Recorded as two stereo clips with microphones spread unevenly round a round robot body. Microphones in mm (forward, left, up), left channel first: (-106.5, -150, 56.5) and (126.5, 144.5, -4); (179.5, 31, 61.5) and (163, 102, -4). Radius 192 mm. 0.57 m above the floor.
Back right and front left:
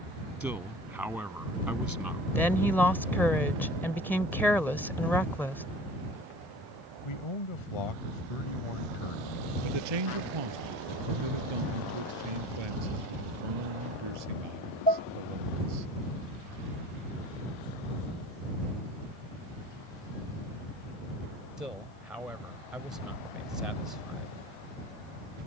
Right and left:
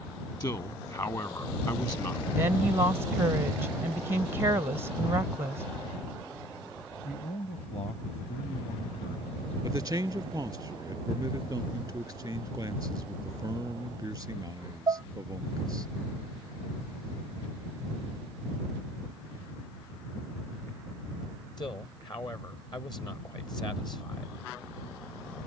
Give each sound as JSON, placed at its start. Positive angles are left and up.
{"t": 0.4, "sound": "a man speaking", "azimuth_deg": -35}
{"t": 2.4, "sound": "a woman speaking", "azimuth_deg": 145}
{"t": 7.0, "sound": "a man speaking", "azimuth_deg": -110}
{"t": 9.6, "sound": "a man speaking", "azimuth_deg": 70}
{"t": 14.9, "sound": "dishes clattering", "azimuth_deg": 160}
{"t": 21.6, "sound": "a man speaking", "azimuth_deg": -35}